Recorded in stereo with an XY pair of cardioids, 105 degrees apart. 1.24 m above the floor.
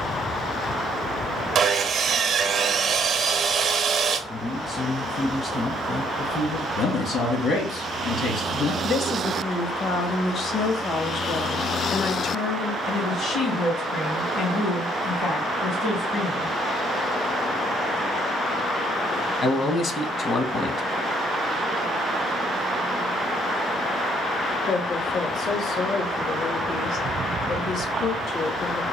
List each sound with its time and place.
1.6 s sawing: 60° right, 0.8 m
4.3 s a man speaking: 40° left, 1.1 m
6.8 s a man speaking: 60° left, 1.7 m
8.8 s a woman speaking: 60° left, 1.2 m
12.9 s a woman speaking: 70° left, 2.5 m
19.4 s a man speaking: 45° left, 1.1 m
24.6 s a woman speaking: 70° left, 1.4 m